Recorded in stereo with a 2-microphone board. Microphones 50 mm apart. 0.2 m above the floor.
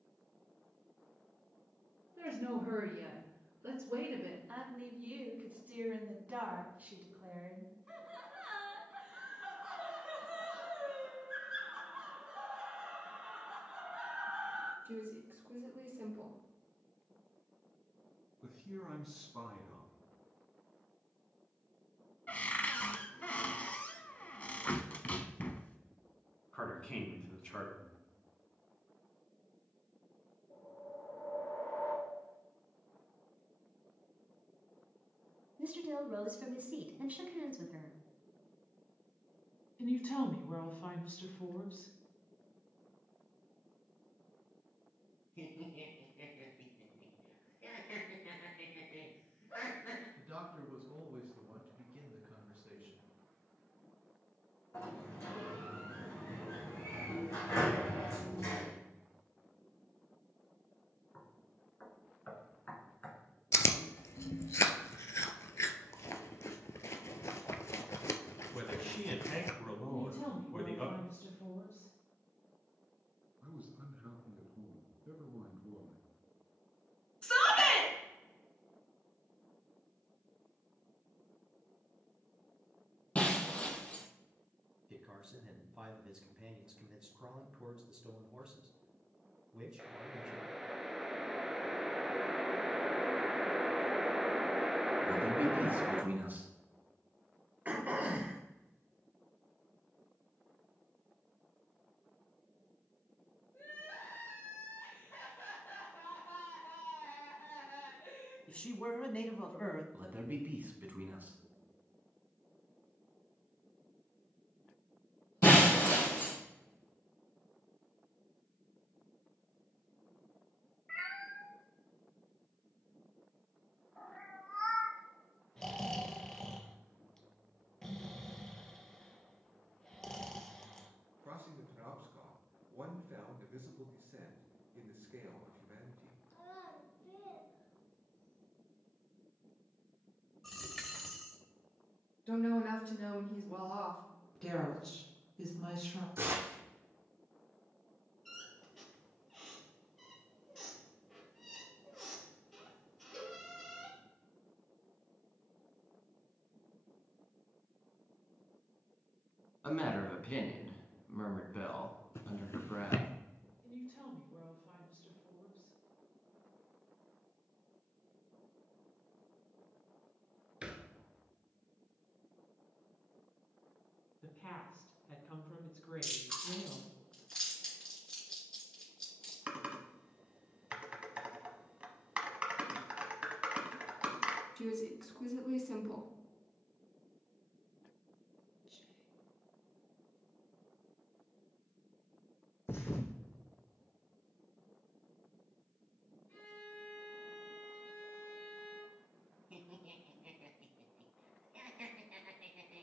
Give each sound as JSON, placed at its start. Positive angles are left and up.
{"t": 2.2, "sound": "a woman speaking", "side_deg": -60, "distance_m": 2.5}
{"t": 4.5, "sound": "a woman speaking", "side_deg": -35, "distance_m": 2.0}
{"t": 7.9, "sound": "laughter", "side_deg": -20, "distance_m": 2.0}
{"t": 14.8, "sound": "a woman speaking", "side_deg": -45, "distance_m": 3.0}
{"t": 18.4, "sound": "a man speaking", "side_deg": 0, "distance_m": 1.6}
{"t": 22.3, "sound": "a cupboard door", "side_deg": 30, "distance_m": 0.5}
{"t": 26.5, "sound": "a man speaking", "side_deg": 25, "distance_m": 2.0}
{"t": 30.5, "sound": "a whoosh", "side_deg": 70, "distance_m": 1.3}
{"t": 35.6, "sound": "a woman speaking", "side_deg": -35, "distance_m": 1.3}
{"t": 39.8, "sound": "a woman speaking", "side_deg": 35, "distance_m": 1.5}
{"t": 45.4, "sound": "laughter", "side_deg": 45, "distance_m": 2.5}
{"t": 50.2, "sound": "a man speaking", "side_deg": -35, "distance_m": 2.0}
{"t": 54.7, "sound": "a sliding door", "side_deg": 65, "distance_m": 3.0}
{"t": 61.1, "sound": "knocking", "side_deg": 35, "distance_m": 2.0}
{"t": 63.5, "sound": "chewing", "side_deg": 80, "distance_m": 0.6}
{"t": 68.5, "sound": "a man speaking", "side_deg": 20, "distance_m": 1.7}
{"t": 69.9, "sound": "a woman speaking", "side_deg": 75, "distance_m": 4.0}
{"t": 73.4, "sound": "a man speaking", "side_deg": -30, "distance_m": 1.9}
{"t": 77.2, "sound": "a shout", "side_deg": 20, "distance_m": 1.9}
{"t": 83.2, "sound": "breaking glass", "side_deg": 25, "distance_m": 1.1}
{"t": 84.9, "sound": "a man speaking", "side_deg": -20, "distance_m": 1.2}
{"t": 89.8, "sound": "a whoosh", "side_deg": 0, "distance_m": 0.8}
{"t": 95.0, "sound": "a man speaking", "side_deg": -40, "distance_m": 1.7}
{"t": 97.7, "sound": "throat clearing", "side_deg": -35, "distance_m": 3.5}
{"t": 103.5, "sound": "crying", "side_deg": 55, "distance_m": 3.5}
{"t": 108.5, "sound": "a man speaking", "side_deg": 25, "distance_m": 1.1}
{"t": 109.9, "sound": "a man speaking", "side_deg": -40, "distance_m": 1.4}
{"t": 115.4, "sound": "breaking glass", "side_deg": 80, "distance_m": 4.5}
{"t": 120.9, "sound": "a cat meowing", "side_deg": 20, "distance_m": 1.4}
{"t": 125.6, "sound": "snoring", "side_deg": 10, "distance_m": 1.0}
{"t": 131.2, "sound": "a man speaking", "side_deg": -50, "distance_m": 2.5}
{"t": 136.3, "sound": "a child speaking", "side_deg": 55, "distance_m": 2.5}
{"t": 140.4, "sound": "a dropped coin", "side_deg": 5, "distance_m": 1.6}
{"t": 142.3, "sound": "a woman speaking", "side_deg": 30, "distance_m": 3.5}
{"t": 144.3, "sound": "a woman speaking", "side_deg": 10, "distance_m": 2.0}
{"t": 146.2, "sound": "tearing paper", "side_deg": -50, "distance_m": 1.7}
{"t": 148.2, "sound": "a squeak", "side_deg": 0, "distance_m": 3.0}
{"t": 153.1, "sound": "a cowbell", "side_deg": 10, "distance_m": 2.5}
{"t": 159.6, "sound": "a woman speaking", "side_deg": 30, "distance_m": 1.4}
{"t": 162.2, "sound": "a drawer", "side_deg": 65, "distance_m": 0.5}
{"t": 163.6, "sound": "a woman speaking", "side_deg": 30, "distance_m": 3.5}
{"t": 170.6, "sound": "a thud", "side_deg": -20, "distance_m": 1.0}
{"t": 174.2, "sound": "a woman speaking", "side_deg": 30, "distance_m": 2.0}
{"t": 176.0, "sound": "chewing", "side_deg": 15, "distance_m": 3.5}
{"t": 179.5, "sound": "typing on a keyboard", "side_deg": -25, "distance_m": 1.0}
{"t": 184.6, "sound": "a woman speaking", "side_deg": 5, "distance_m": 1.6}
{"t": 188.7, "sound": "whispering", "side_deg": 0, "distance_m": 1.3}
{"t": 192.7, "sound": "a thud", "side_deg": 55, "distance_m": 1.0}
{"t": 196.3, "sound": "a violin", "side_deg": 50, "distance_m": 4.0}
{"t": 199.5, "sound": "laughter", "side_deg": -25, "distance_m": 1.1}